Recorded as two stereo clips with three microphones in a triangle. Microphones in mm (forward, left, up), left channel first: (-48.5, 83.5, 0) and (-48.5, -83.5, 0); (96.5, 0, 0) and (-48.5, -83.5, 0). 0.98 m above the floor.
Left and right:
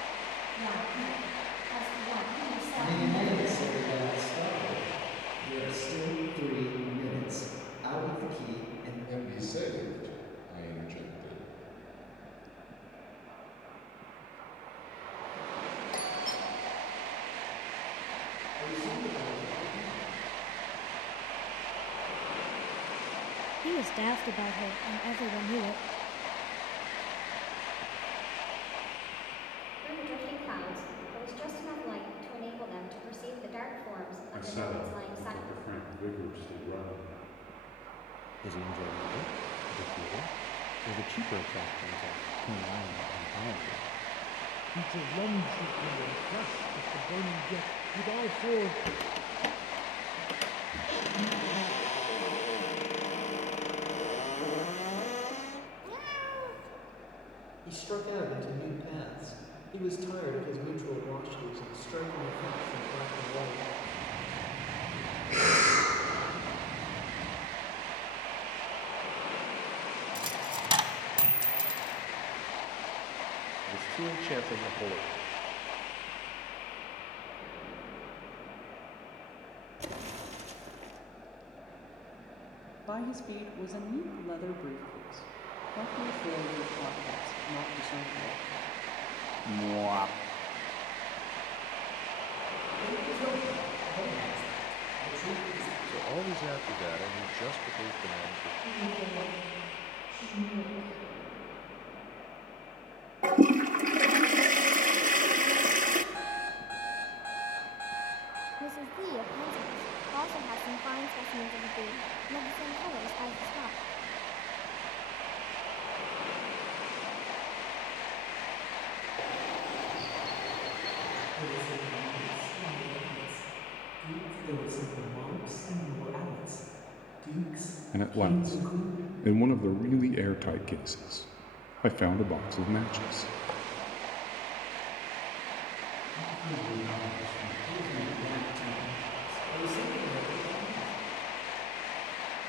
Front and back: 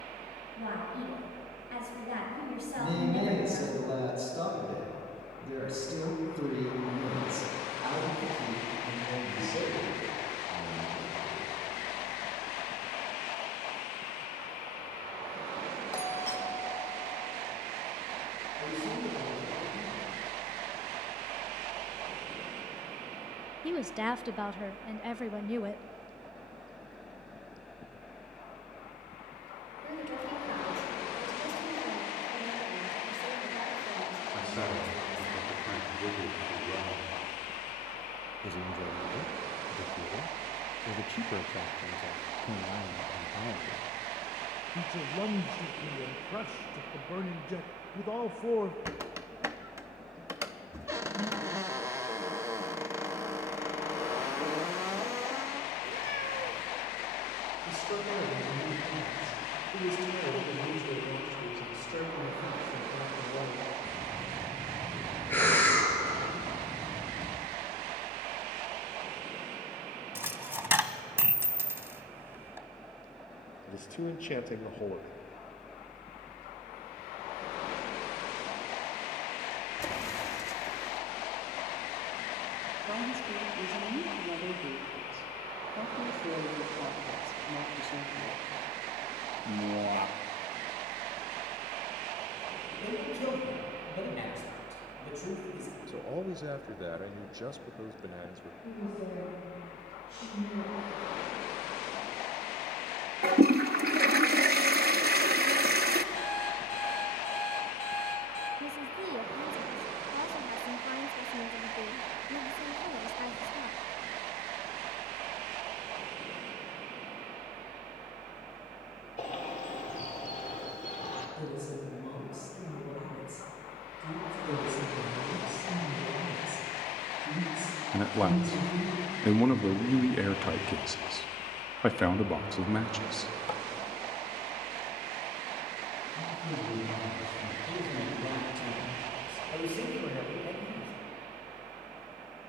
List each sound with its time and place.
0.6 s a woman speaking: 135° right, 8 m
2.8 s a man speaking: 95° right, 8 m
9.1 s a man speaking: 70° left, 6 m
15.9 s a doorbell: 100° left, 1.1 m
18.6 s a man speaking: 175° left, 6.5 m
23.6 s a woman speaking: 125° left, 0.6 m
29.8 s a woman speaking: 175° left, 4.5 m
34.3 s a man speaking: 110° left, 2.5 m
38.4 s a man speaking: 65° left, 0.7 m
44.8 s a man speaking: 105° left, 0.8 m
48.9 s a squeak: 135° left, 0.6 m
55.8 s a cat meowing: 150° right, 2.0 m
57.6 s a man speaking: 35° left, 3 m
63.9 s breathing: 50° right, 4 m
70.2 s a dropped coin: 85° right, 0.9 m
73.7 s a man speaking: 5° right, 1.2 m
79.8 s an explosion: 45° right, 1.3 m
82.8 s a woman speaking: 155° left, 1.6 m
89.5 s a man speaking: 160° right, 0.7 m
92.8 s a man speaking: 15° right, 6 m
95.9 s a man speaking: 175° left, 0.8 m
98.6 s a woman speaking: 30° left, 5.5 m
103.2 s a toilet flushing: 130° right, 0.7 m
106.1 s an alarm clock: 15° right, 3 m
108.6 s a woman speaking: 160° right, 0.9 m
119.2 s a bird: 70° left, 2.5 m
121.4 s a woman speaking: 10° right, 10 m
124.5 s a woman speaking: 170° left, 7 m
127.9 s a man speaking: 115° left, 1.0 m
133.5 s tapping: 30° right, 0.5 m
136.2 s a man speaking: straight behind, 9.5 m
137.7 s a man speaking: 90° right, 5.5 m
139.5 s a man speaking: 50° right, 4 m